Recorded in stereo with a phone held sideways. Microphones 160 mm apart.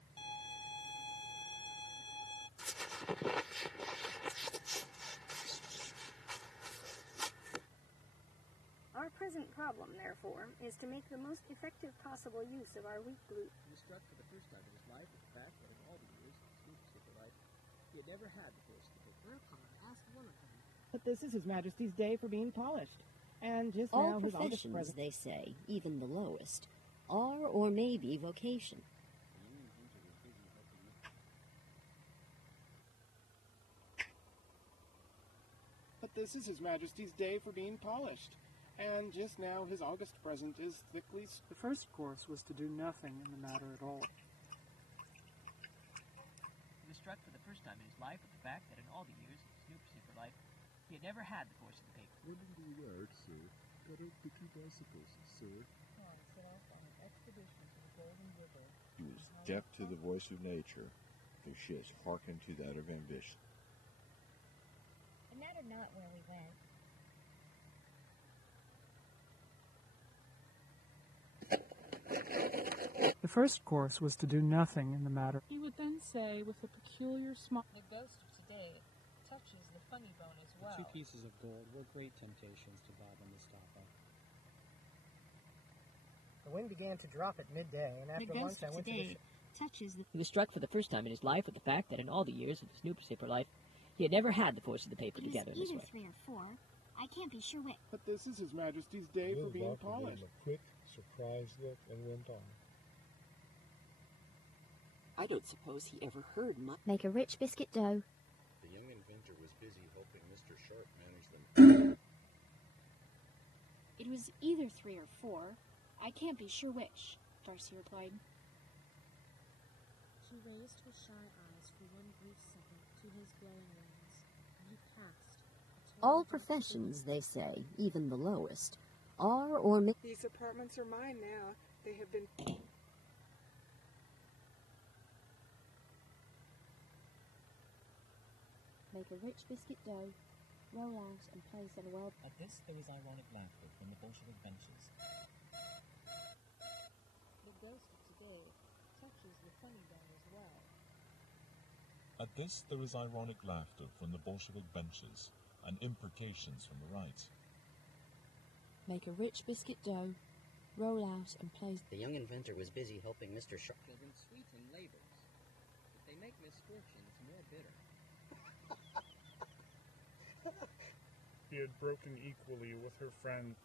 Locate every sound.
0.2 s a violin: 30° left (ahead or behind)
2.6 s a squeak: centre (ahead or behind)
8.9 s a woman speaking: 15° left (ahead or behind)
13.7 s a man speaking: 25° left (ahead or behind)
19.2 s a man speaking: 25° left (ahead or behind)
20.9 s a man speaking: 50° right (ahead or behind)
23.9 s a woman speaking: 45° right (ahead or behind)
29.3 s a man speaking: 50° right (ahead or behind)
31.0 s a whoosh: centre (ahead or behind)
36.0 s a man speaking: 45° left (ahead or behind)
41.5 s a woman speaking: 15° right (ahead or behind)
43.1 s a running tap: 55° left (ahead or behind)
46.8 s a man speaking: 5° right (ahead or behind)
52.2 s a man speaking: 70° left (ahead or behind)
56.0 s a woman speaking: 50° left (ahead or behind)
59.0 s a man speaking: 50° left (ahead or behind)
65.3 s a woman speaking: 55° right (ahead or behind)
71.4 s dishes clattering: 65° right (ahead or behind)
73.2 s a woman speaking: 15° right (ahead or behind)
75.5 s a woman speaking: 30° right (ahead or behind)
77.7 s a woman speaking: 35° left (ahead or behind)
80.6 s a man speaking: 40° right (ahead or behind)
86.5 s a man speaking: 15° right (ahead or behind)
88.2 s a woman speaking: 45° left (ahead or behind)
90.1 s a man speaking: 40° right (ahead or behind)
95.2 s a woman speaking: 40° left (ahead or behind)
97.9 s a man speaking: 45° right (ahead or behind)
99.2 s a man speaking: 55° left (ahead or behind)
105.2 s a woman speaking: 35° right (ahead or behind)
106.9 s a woman speaking: 5° left (ahead or behind)
108.6 s a man speaking: 80° right
111.6 s hammering: 80° right
114.0 s a woman speaking: 45° right (ahead or behind)
120.2 s a woman speaking: 25° left (ahead or behind)
126.0 s a woman speaking: 25° right (ahead or behind)
130.0 s a woman speaking: 70° left (ahead or behind)
132.4 s a door slam: 40° right (ahead or behind)
138.9 s a woman speaking: 35° right (ahead or behind)
142.2 s a man speaking: 55° right (ahead or behind)
145.0 s an alarm clock: 70° left (ahead or behind)
147.4 s a woman speaking: 30° left (ahead or behind)
152.2 s a man speaking: 40° left (ahead or behind)
158.9 s a woman speaking: 35° left (ahead or behind)
161.9 s a man speaking: 70° left (ahead or behind)
163.8 s a man speaking: 65° left (ahead or behind)
168.3 s laughter: 40° left (ahead or behind)
171.5 s a man speaking: 75° left (ahead or behind)